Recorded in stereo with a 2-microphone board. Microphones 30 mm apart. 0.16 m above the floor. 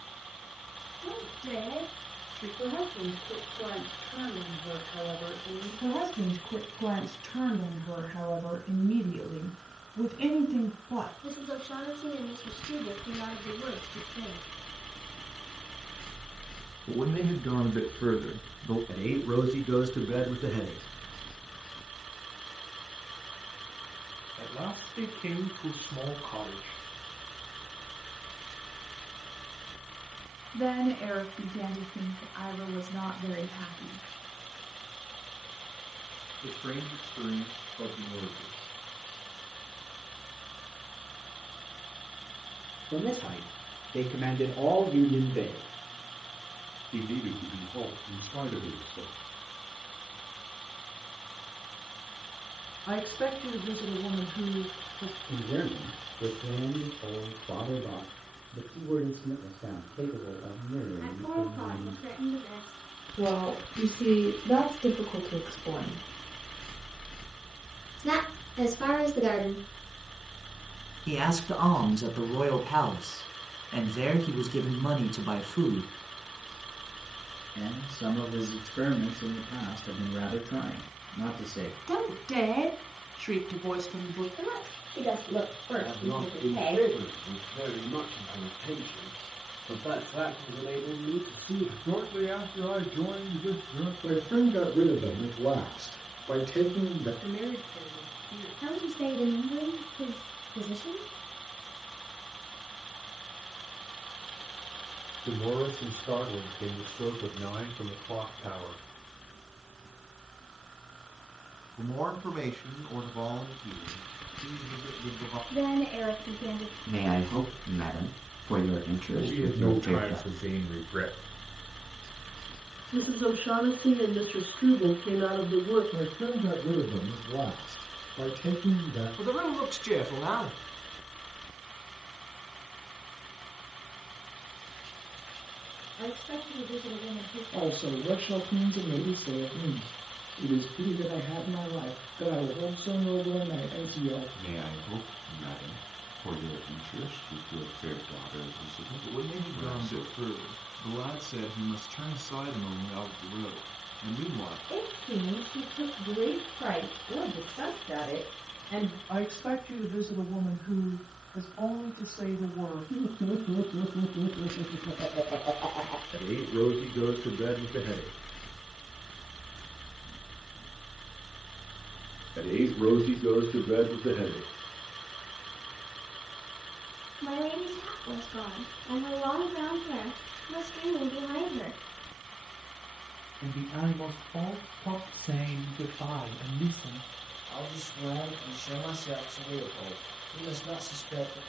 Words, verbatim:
Okay. If her husband's quick glance turned on her, however, if her husband's quick glance turned on her, however, immediately, with anything but. Missus O'Shaughnessy and Mister Stubach denied the words to say. But when they had gone a bit further, at eight, Rosie goes to bed with a headache. At last they came to a small cottage. Then Eric began to think that Ira was not very happy. The strange experience of the Origins. From this height, they commanded all Union Bay. He needed to be halt in spite of himself. I expect you to visit a woman who... In German, with hand old Father Bach, the keyword instrument was found capable of mirroring... At four o'clock, he threatened the best. Well, you see, that's difficult to explain. Not as far as the garden. He asked alms at the royal palace, and there he was given money to buy food. And some of his experiments in the past have been rather trying, not to say... Don't, Dad! Shrieked a voice from the book. Perhaps he doesn't look first into his head. Very much of her attention, but that fact has enabled me to see her. Shortly after I joined this group, my friend got rid of them at last by taking the... The marriage period. How would you say it in England? His position? To Morris in Scotland came the stroke of nine from the clock tower. For more information or to volunteer, please visit the... Then Eric began to... May I hope, madam, for your interest... We have no time for vain regret. Missus O'Shaughnessy and Mister Struble came out of the wood. My friend got rid of them at last by taking that... Well, the room looks cheerful now. I expect you to visit a woman who... Also, what shall queens and ladies say of me? It is pity that I have my life, that I will hold so noble a knight as you are. May I hope, madam, for your interest with your fair daughter Elizabeth? But when they had gone a bit further, the lad said he must turn aside a moment out of the road, and meanwhile... It seems she took great fright or disgust at it, and... I expect you to visit a woman who has only to say the word. At eight, Rosie goes to bed with a headache. At eight, Rosie goes to bed with a headache. My lady's hat was gone, and her long brown hair was streaming behind her. And the animals all stopped saying goodbye and listened. I'll just run and show myself to Leopold. He must not suspect that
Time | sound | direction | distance
1.0 | a woman speaking | 15° left (ahead or behind) | 2.0 m
2.6 | a woman speaking | 60° left (ahead or behind) | 2.5 m
5.8 | a woman speaking | 25° left (ahead or behind) | 3.5 m
11.2 | a woman speaking | 30° left (ahead or behind) | 1.7 m
16.9 | a man speaking | 45° left (ahead or behind) | 1.7 m
18.9 | a man speaking | 25° right (ahead or behind) | 1.1 m
24.4 | a man speaking | 55° right (ahead or behind) | 3 m
30.5 | a woman speaking | 20° left (ahead or behind) | 1.7 m
36.4 | a man speaking | 5° left (ahead or behind) | 1.8 m
42.9 | a man speaking | 45° right (ahead or behind) | 3.5 m
46.9 | a man speaking | 60° right (ahead or behind) | 3 m
52.9 | a woman speaking | 50° left (ahead or behind) | 2 m
55.3 | a man speaking | 30° right (ahead or behind) | 3.5 m
61.0 | a woman speaking | 45° right (ahead or behind) | 2 m
63.2 | a woman speaking | 15° left (ahead or behind) | 3 m
68.0 | a woman speaking | 25° left (ahead or behind) | 1.8 m
71.1 | a man speaking | 5° right (ahead or behind) | 1.6 m
77.5 | a man speaking | 15° right (ahead or behind) | 1.9 m
81.9 | a woman speaking | 15° left (ahead or behind) | 1.5 m
84.4 | a woman speaking | 70° right (ahead or behind) | 4 m
85.8 | a man speaking | 75° right (ahead or behind) | 4 m
91.8 | a man speaking | 45° right (ahead or behind) | 2.5 m
94.0 | a man speaking | 20° left (ahead or behind) | 3 m
97.2 | a woman speaking | 30° right (ahead or behind) | 3 m
98.6 | a woman speaking | 5° left (ahead or behind) | 2 m
105.2 | a man speaking | 70° right (ahead or behind) | 4.5 m
111.8 | a man speaking | centre (ahead or behind) | 1.0 m
115.5 | a woman speaking | 40° right (ahead or behind) | 3.5 m
116.9 | a man speaking | 25° left (ahead or behind) | 1.7 m
119.2 | a man speaking | 10° right (ahead or behind) | 2.5 m
122.9 | a woman speaking | 45° right (ahead or behind) | 2 m
125.9 | a man speaking | 20° right (ahead or behind) | 3.5 m
129.2 | a man speaking | 20° left (ahead or behind) | 1.2 m
136.0 | a woman speaking | 30° right (ahead or behind) | 2 m
137.5 | a woman speaking | 45° right (ahead or behind) | 2.0 m
144.3 | a man speaking | 20° left (ahead or behind) | 1.7 m
149.0 | a man speaking | 25° right (ahead or behind) | 1.2 m
154.7 | a woman speaking | 65° right (ahead or behind) | 3.5 m
159.1 | a woman speaking | 65° right (ahead or behind) | 4.5 m
162.9 | laughter | 30° left (ahead or behind) | 1.4 m
166.1 | a man speaking | 60° right (ahead or behind) | 1.8 m
172.4 | a man speaking | 65° right (ahead or behind) | 3 m
177.2 | a woman speaking | 30° left (ahead or behind) | 1.9 m
183.4 | a man speaking | 55° right (ahead or behind) | 2.5 m
187.5 | a man speaking | 10° right (ahead or behind) | 2.5 m